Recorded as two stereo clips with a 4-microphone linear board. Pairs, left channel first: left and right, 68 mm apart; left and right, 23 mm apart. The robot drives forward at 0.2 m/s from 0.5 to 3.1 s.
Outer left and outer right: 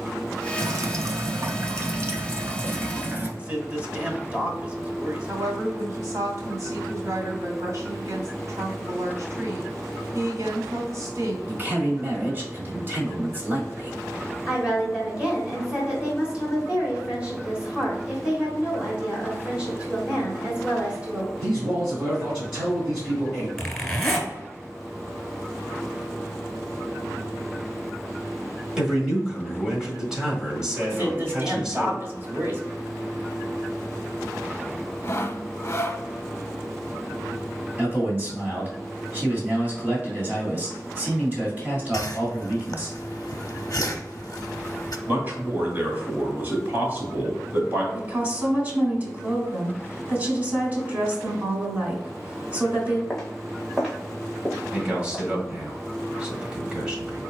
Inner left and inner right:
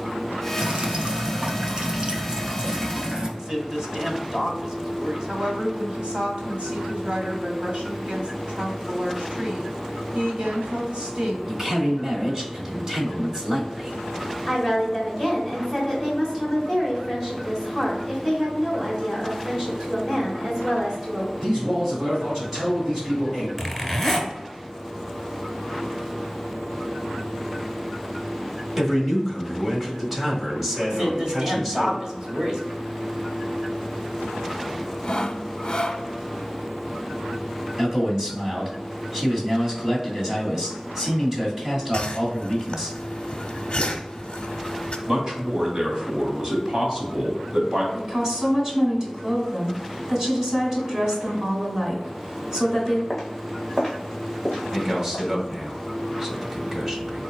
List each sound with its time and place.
0.6 s dripping: 65° right (ahead or behind), 0.6 m; by 3.3 s 35° right (ahead or behind), 0.9 m
3.4 s a man speaking: 25° right (ahead or behind), 0.9 m
5.3 s a woman speaking: 55° right (ahead or behind), 1.7 m
11.5 s a man speaking: 35° right (ahead or behind), 1.3 m
14.5 s a woman speaking: 20° right (ahead or behind), 1.4 m
21.4 s a man speaking: 15° right (ahead or behind), 1.9 m
23.6 s a zipper: 5° left (ahead or behind), 1.5 m
28.8 s a man speaking: 10° right (ahead or behind), 1.5 m
30.9 s a man speaking: 35° right (ahead or behind), 1.5 m
35.0 s sawing: 50° left (ahead or behind), 0.6 m
37.8 s a man speaking: 30° right (ahead or behind), 1.5 m
41.9 s a whoosh: 60° left (ahead or behind), 0.6 m
45.1 s a man speaking: 30° right (ahead or behind), 1.7 m
47.9 s a woman speaking: 25° right (ahead or behind), 1.5 m
53.1 s footsteps: 10° left (ahead or behind), 1.1 m; by 55.3 s 10° right (ahead or behind), 3 m
54.7 s a man speaking: 15° right (ahead or behind), 1.4 m